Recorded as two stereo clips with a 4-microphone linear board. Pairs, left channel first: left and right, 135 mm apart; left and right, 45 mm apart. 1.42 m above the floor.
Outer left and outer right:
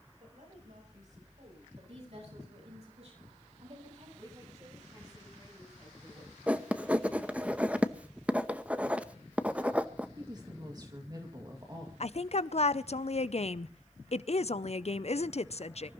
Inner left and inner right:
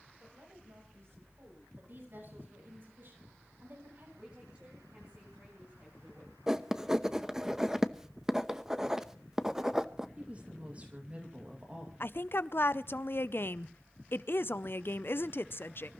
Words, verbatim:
But when it not be supposed that these vessels were insufficient, and that the country had thirty times the remaining type of the work. He was the most formidable of all. I think I'm glad it's only a game. It is only a game, isn't it? Said Jane.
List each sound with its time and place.
0.2 s a woman speaking: 70° right (ahead or behind), 8 m; by 1.7 s 65° right (ahead or behind), 7.5 m
1.8 s a woman speaking: 55° right (ahead or behind), 9 m
4.2 s a woman speaking: 25° right (ahead or behind), 9.5 m
6.5 s writing: 10° right (ahead or behind), 0.8 m
10.2 s a woman speaking: 30° right (ahead or behind), 2.5 m
12.0 s a woman speaking: 55° left (ahead or behind), 0.6 m